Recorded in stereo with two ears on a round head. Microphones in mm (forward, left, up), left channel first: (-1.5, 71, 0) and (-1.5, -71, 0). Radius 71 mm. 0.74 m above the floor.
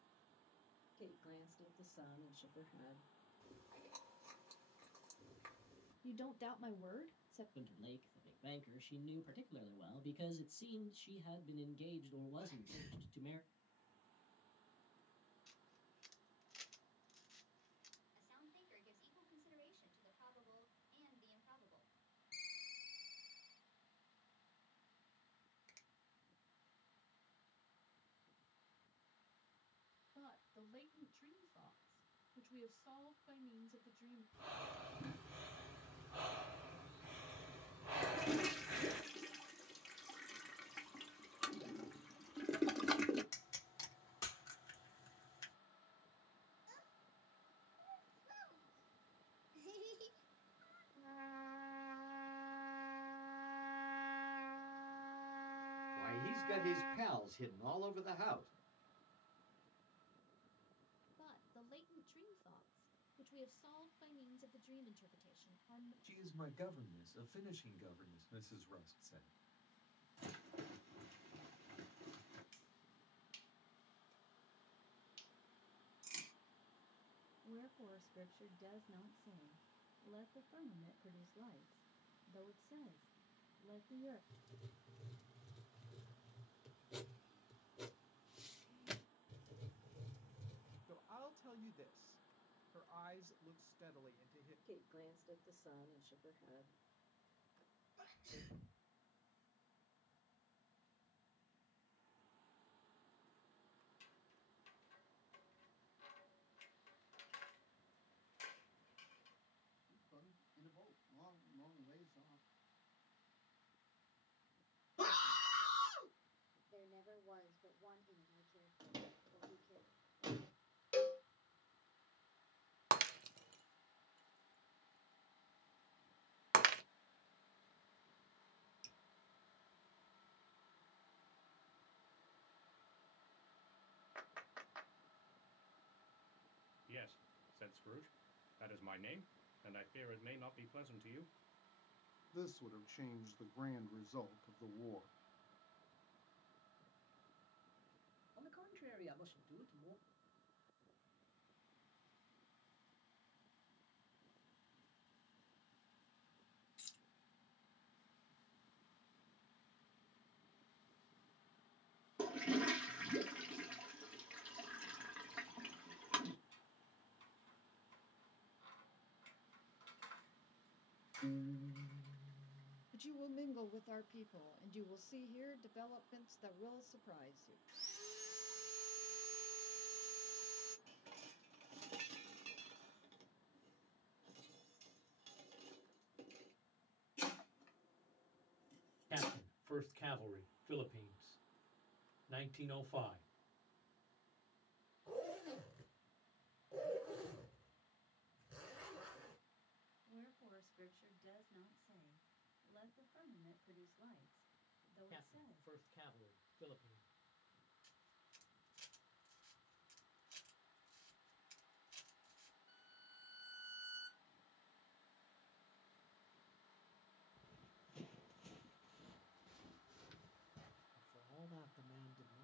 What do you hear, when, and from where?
1.0 s a woman speaking: 20° left (ahead or behind), 1.2 m; by 3.1 s 50° left (ahead or behind), 0.9 m
3.4 s chewing: 15° right (ahead or behind), 1.6 m
6.0 s a woman speaking: 35° left (ahead or behind), 0.8 m
7.5 s a man speaking: 35° left (ahead or behind), 1.3 m
12.4 s a sneeze: 15° right (ahead or behind), 2 m
15.5 s a camera shutter: centre (ahead or behind), 0.8 m
18.1 s a woman speaking: 70° right (ahead or behind), 1.9 m
22.3 s a ringtone: 65° left (ahead or behind), 1.2 m
25.7 s a finger snap: 45° right (ahead or behind), 1.1 m
30.1 s a woman speaking: 5° right (ahead or behind), 2 m
34.3 s breathing: 15° right (ahead or behind), 1.4 m
38.0 s a toilet flushing: centre (ahead or behind), 0.6 m
43.3 s a pop: 20° left (ahead or behind), 1.0 m
46.7 s a child speaking: 60° right (ahead or behind), 0.9 m
51.0 s a trumpet: 20° right (ahead or behind), 1.3 m
56.0 s a man speaking: 60° right (ahead or behind), 2.0 m
61.2 s a woman speaking: 30° left (ahead or behind), 0.5 m
66.0 s a man speaking: 20° left (ahead or behind), 1.5 m
70.2 s a rattle: 40° right (ahead or behind), 1.9 m
72.5 s a finger snap: 65° right (ahead or behind), 1.8 m
76.0 s a crack: 50° right (ahead or behind), 2 m
77.4 s a woman speaking: 25° right (ahead or behind), 0.6 m
84.3 s writing: centre (ahead or behind), 0.6 m
89.3 s writing: 50° right (ahead or behind), 1.6 m
90.9 s a woman speaking: 15° right (ahead or behind), 0.5 m
94.7 s a woman speaking: 15° right (ahead or behind), 1.6 m
98.0 s a sneeze: 60° right (ahead or behind), 1.9 m
104.0 s scissors: 45° left (ahead or behind), 0.6 m
109.9 s a man speaking: 20° left (ahead or behind), 1.5 m
115.0 s a scream: 50° left (ahead or behind), 1.5 m
116.7 s a woman speaking: 15° right (ahead or behind), 1.5 m
118.8 s a door slam: 25° right (ahead or behind), 0.8 m
120.9 s a cowbell: 10° left (ahead or behind), 0.8 m
122.9 s breaking glass: 60° right (ahead or behind), 0.6 m
128.8 s dripping: 25° right (ahead or behind), 0.5 m
134.2 s a clap: 10° right (ahead or behind), 1.0 m
136.9 s a man speaking: 40° right (ahead or behind), 0.7 m
142.3 s a man speaking: 20° left (ahead or behind), 0.6 m
148.4 s a man speaking: 55° right (ahead or behind), 1.2 m
156.8 s keys jangling: 85° left, 1.4 m
162.2 s a toilet flushing: 10° right (ahead or behind), 0.8 m
166.5 s scissors: 80° right, 1.9 m
171.2 s a guitar: 5° right (ahead or behind), 2 m
172.9 s a woman speaking: 45° left (ahead or behind), 0.5 m
177.7 s sawing: 20° right (ahead or behind), 1.1 m
180.9 s dishes clattering: 40° right (ahead or behind), 0.6 m
187.2 s chopping: 10° left (ahead or behind), 1.6 m
189.1 s a man speaking: 20° right (ahead or behind), 2.0 m
195.1 s a zipper: 10° right (ahead or behind), 1.3 m
200.1 s a woman speaking: 60° right (ahead or behind), 1.9 m
205.1 s a man speaking: 20° left (ahead or behind), 0.8 m
207.8 s a camera shutter: 55° right (ahead or behind), 2 m
212.7 s a violin: 15° right (ahead or behind), 0.6 m
217.3 s running footsteps: 10° left (ahead or behind), 0.8 m; by 220.8 s 5° right (ahead or behind), 1.6 m
220.9 s a man speaking: 5° left (ahead or behind), 0.5 m